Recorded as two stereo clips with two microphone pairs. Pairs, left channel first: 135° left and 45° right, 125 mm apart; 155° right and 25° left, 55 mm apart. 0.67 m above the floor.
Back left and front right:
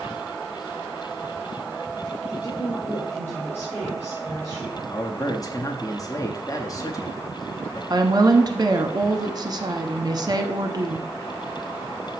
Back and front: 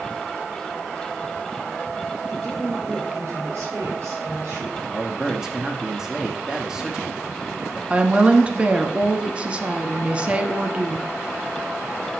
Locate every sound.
2.3 s a woman speaking: 65° left, 2.5 m
4.9 s a man speaking: 100° left, 0.8 m
7.9 s a woman speaking: 35° right, 1.0 m